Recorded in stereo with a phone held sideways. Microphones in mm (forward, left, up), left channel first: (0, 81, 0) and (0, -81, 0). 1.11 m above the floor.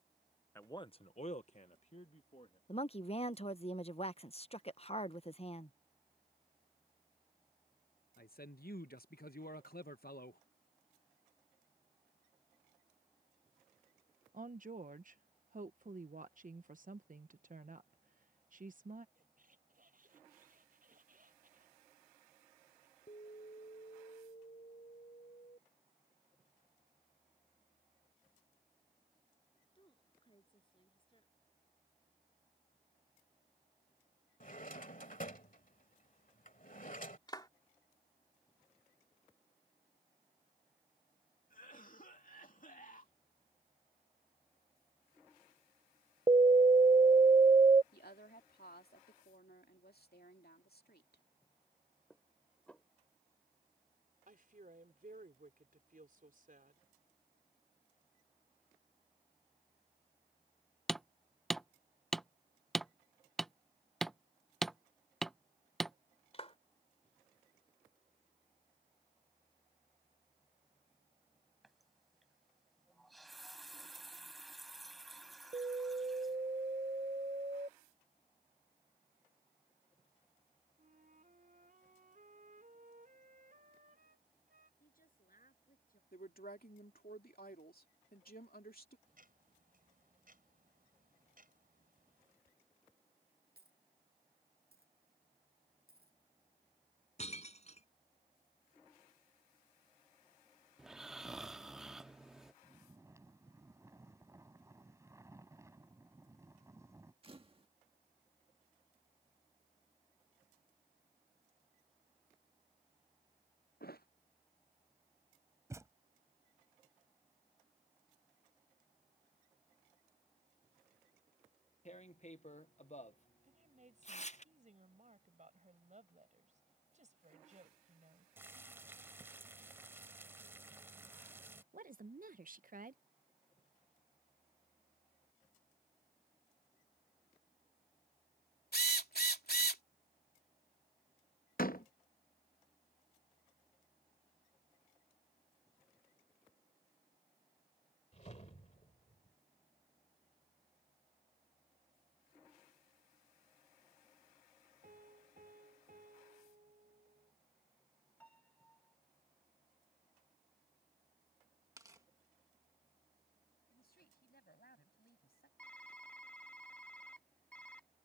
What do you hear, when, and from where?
0.6 s a man speaking: 15° left (ahead or behind); by 2.6 s 40° left (ahead or behind)
2.7 s a woman speaking: 40° left (ahead or behind)
8.2 s a man speaking: 70° left (ahead or behind)
14.3 s a woman speaking: 60° right (ahead or behind)
19.1 s a squeak: 60° right (ahead or behind)
23.1 s an alarm: 50° left (ahead or behind)
29.8 s a woman speaking: 30° left (ahead or behind)
34.4 s a drawer: 60° left (ahead or behind)
37.3 s a clap: 25° left (ahead or behind)
41.5 s a cough: 60° left (ahead or behind)
46.3 s an alarm: 25° right (ahead or behind)
47.9 s a woman speaking: 85° left
52.1 s dishes clattering: 10° left (ahead or behind)
54.3 s a woman speaking: 60° right (ahead or behind)
60.9 s hammering: centre (ahead or behind)
66.3 s a clap: 40° left (ahead or behind)
71.6 s a running tap: centre (ahead or behind)
75.5 s an alarm: 50° right (ahead or behind)
80.8 s a flute: 60° right (ahead or behind)
84.8 s a woman speaking: 60° left (ahead or behind)
86.1 s a woman speaking: 70° left (ahead or behind)
89.1 s ticking: 65° right (ahead or behind)
92.5 s a dropped coin: 80° right
97.2 s breaking glass: 45° left (ahead or behind)
100.8 s snoring: 5° right (ahead or behind)
102.6 s snoring: 20° right (ahead or behind)
107.2 s a camera shutter: 35° right (ahead or behind)
113.8 s a thud: 80° left
115.7 s a thud: 20° right (ahead or behind)
121.8 s tearing paper: 45° left (ahead or behind)
123.4 s a woman speaking: 50° right (ahead or behind)
128.4 s boiling: 15° right (ahead or behind)
131.7 s a woman speaking: 60° right (ahead or behind)
138.7 s a drill: 80° left
141.6 s a door slam: 65° left (ahead or behind)
148.1 s a whoosh: 45° left (ahead or behind)
154.8 s a piano: 60° right (ahead or behind)
158.2 s a piano: 10° left (ahead or behind)
161.8 s tearing paper: 20° right (ahead or behind)
163.7 s a woman speaking: 80° left
165.6 s typing on a keyboard: 10° left (ahead or behind)